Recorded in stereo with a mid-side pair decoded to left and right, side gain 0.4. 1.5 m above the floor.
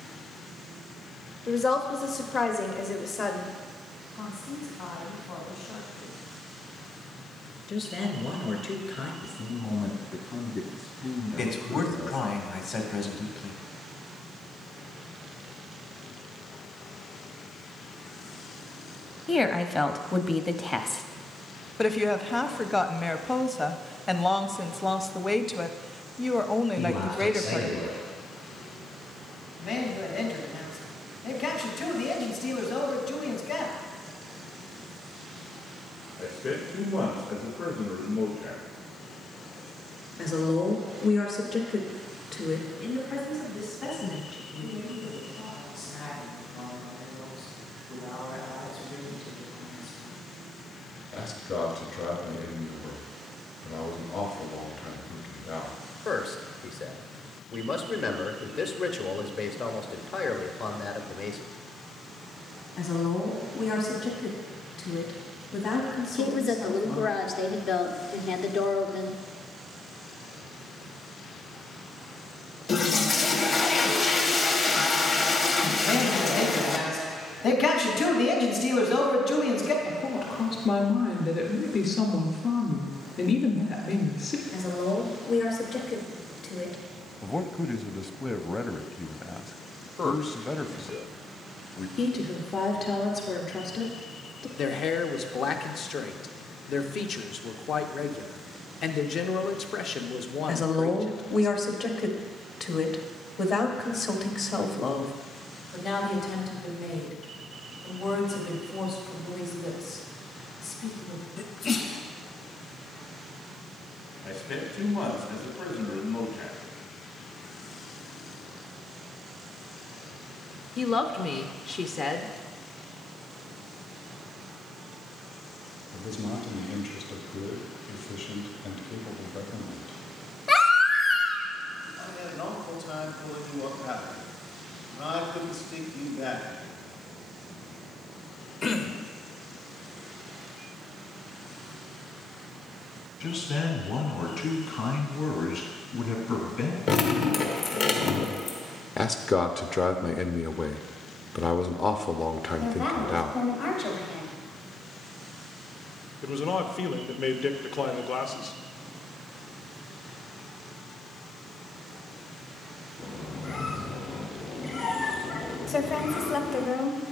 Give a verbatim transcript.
The result was as surprising as it was sudden. Constance's eye followed sharply. Does Van one or two kinds? In a moment, the convicts. It's worth trying, I said resolutely. Here, I felt, would be the test. But if you have half forgotten Mariposa, and long since lost the way to it, you are only you like the greater part of it. Men good enter announced. They've captured two of the engine stealers over at Julian's Gap. I spent two months as a prisoner in Mocap. As a law, we are subjected to it. In the presence of this specimen, we may be sad with our eyes really to the past. Asked God to trap me in the work, and I was an awful long time thinking it out. First, he said, we must remember that this ritual is based almost entirely upon that of the Mason. As a law, we are subjected to it without consent. It was in the little garage they had built and had the door open. They captured two of the engine stealers over at Julian's Gap. The thought crossed my mind that it may be someone from you, and even that may be sick. As a law, we are subjected to it. Of what good is a display of rhetoric, you would ask? First, better for it. He to whom five talents were entrusted. Their hair was black and straight, their features were quite regular, and their general expression was one. As a law, we are subjected to it without consulting self-love. But now the attempt had been made. The words had been forced from Willie's lips. Speaking of it. I spent two months as a prisoner in Mocap. He loved me, she said. It was not in the interest of good, efficient, and capable government. I had an awful time pulling you up out of it. I couldn't stick you back. Just then, one or two kind words would have prevented. Asked God to drive my enemy away, but I was an awful long time and thinking it out. An arch overhead. It was an odd feeling that made Dick decline the glasses. Sir Francis left the room.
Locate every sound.
1.5 s a woman speaking: 50° left, 0.8 m
4.1 s a woman speaking: 70° left, 3.5 m
7.7 s a man speaking: 50° left, 2 m
9.2 s a man speaking: 40° left, 1.1 m
11.4 s a man speaking: 60° left, 1.7 m
19.3 s a woman speaking: 20° left, 0.7 m
21.8 s a woman speaking: 20° left, 0.6 m
26.8 s a man speaking: 65° left, 2.5 m
29.6 s a man speaking: 65° left, 2 m
36.2 s a man speaking: 55° left, 2 m
40.2 s a woman speaking: 50° left, 2 m
42.7 s a woman speaking: 65° left, 3.5 m
44.5 s a woman speaking: 70° left, 3.5 m
51.1 s a man speaking: 60° left, 3 m
56.0 s a man speaking: 55° left, 1.0 m
62.8 s a woman speaking: 65° left, 3 m
66.1 s a woman speaking: 70° left, 0.9 m
72.7 s a toilet flushing: 50° left, 1.1 m
75.8 s a man speaking: 65° left, 3 m
79.8 s a woman speaking: 55° left, 2.5 m
84.5 s a woman speaking: 55° left, 2.5 m
87.2 s a man speaking: 20° left, 0.7 m
90.0 s a man speaking: 45° left, 0.8 m
92.0 s a woman speaking: 50° left, 2 m
94.6 s a man speaking: 65° left, 0.7 m
100.5 s a woman speaking: 55° left, 1.2 m
105.7 s a woman speaking: 70° left, 2.5 m
111.4 s a sneeze: 55° left, 2 m
114.2 s a man speaking: 60° left, 2 m
120.8 s a woman speaking: 50° left, 0.6 m
125.9 s a man speaking: 55° left, 3 m
130.5 s a baby crying: 40° left, 0.9 m
132.0 s a man speaking: 70° left, 2 m
138.6 s throat clearing: 45° left, 0.7 m
143.2 s a man speaking: 65° left, 3 m
146.9 s dripping: 70° left, 1.2 m
149.0 s a man speaking: 40° left, 0.6 m
152.6 s a woman speaking: 65° left, 2 m
156.2 s a man speaking: 60° left, 0.8 m
163.0 s a squeak: 55° left, 2 m
165.7 s a woman speaking: 60° left, 1.4 m